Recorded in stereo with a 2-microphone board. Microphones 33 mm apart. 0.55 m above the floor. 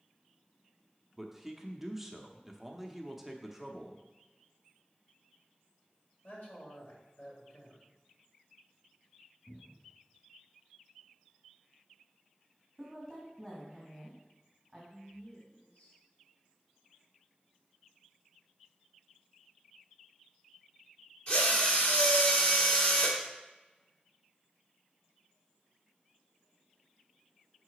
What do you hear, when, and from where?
1.2 s a man speaking: 10° right (ahead or behind), 0.8 m
6.2 s a man speaking: 55° left (ahead or behind), 3 m
9.5 s a cupboard door: 50° left (ahead or behind), 2 m
12.8 s a woman speaking: 5° right (ahead or behind), 3 m
14.9 s a woman speaking: 60° left (ahead or behind), 1.6 m
21.3 s a drill: 45° left (ahead or behind), 1.8 m